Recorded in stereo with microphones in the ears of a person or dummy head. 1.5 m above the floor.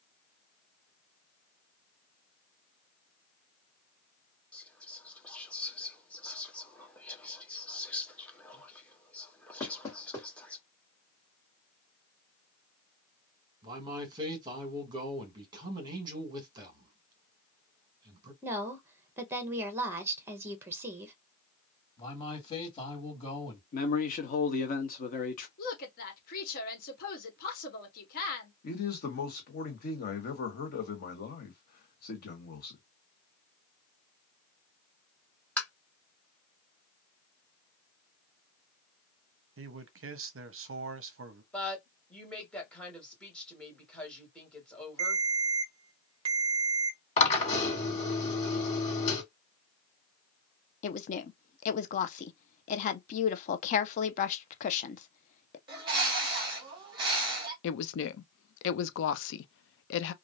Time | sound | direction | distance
4.5 | whispering | 5° left (ahead or behind) | 1.2 m
9.6 | knocking | 15° left (ahead or behind) | 1.7 m
13.6 | a man speaking | 25° right (ahead or behind) | 1.6 m
18.4 | a woman speaking | 15° right (ahead or behind) | 1.0 m
22.0 | a man speaking | 25° left (ahead or behind) | 2 m
23.7 | a man speaking | 45° left (ahead or behind) | 0.8 m
25.6 | a woman speaking | 50° left (ahead or behind) | 1.4 m
28.6 | a man speaking | 55° left (ahead or behind) | 1.2 m
35.6 | tapping | 5° left (ahead or behind) | 1.2 m
39.6 | a man speaking | 65° right (ahead or behind) | 0.6 m
41.5 | a woman speaking | 5° left (ahead or behind) | 1.7 m
45.0 | a ringtone | 25° right (ahead or behind) | 0.7 m
47.2 | a drill | 30° left (ahead or behind) | 2 m
50.8 | a woman speaking | 40° left (ahead or behind) | 0.6 m
55.7 | a bird | 25° right (ahead or behind) | 0.8 m
57.6 | a woman speaking | 70° left (ahead or behind) | 0.5 m